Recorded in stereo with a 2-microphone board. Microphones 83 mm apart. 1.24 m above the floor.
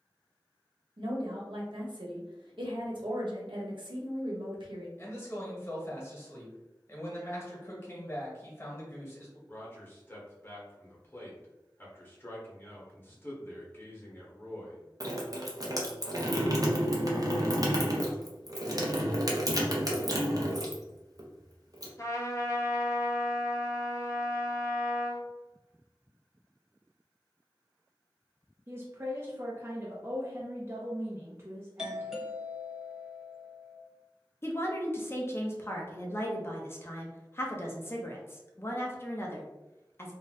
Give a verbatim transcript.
No doubt, like that city, it had its origin at an exceedingly remote period. And the scullion fell fast asleep. And when the master cook came back, he found the goose as... Roger stepped back from the plate after striking out and stood there gazing at Roy. He is praised for a kind of O. Henry double meaning to his ante. He'd wandered into Saint James Park and had lighted by this time half a dozen cigarettes, one after another,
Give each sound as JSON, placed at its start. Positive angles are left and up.
{"t": 1.0, "sound": "a woman speaking", "side_deg": -70, "distance_m": 1.0}
{"t": 5.0, "sound": "a man speaking", "side_deg": 25, "distance_m": 1.2}
{"t": 9.5, "sound": "a man speaking", "side_deg": 25, "distance_m": 1.1}
{"t": 15.0, "sound": "dripping", "side_deg": -50, "distance_m": 0.6}
{"t": 22.0, "sound": "a trumpet", "side_deg": 40, "distance_m": 0.6}
{"t": 28.7, "sound": "a woman speaking", "side_deg": -30, "distance_m": 0.5}
{"t": 31.8, "sound": "a doorbell", "side_deg": -5, "distance_m": 0.8}
{"t": 34.4, "sound": "a woman speaking", "side_deg": 30, "distance_m": 0.6}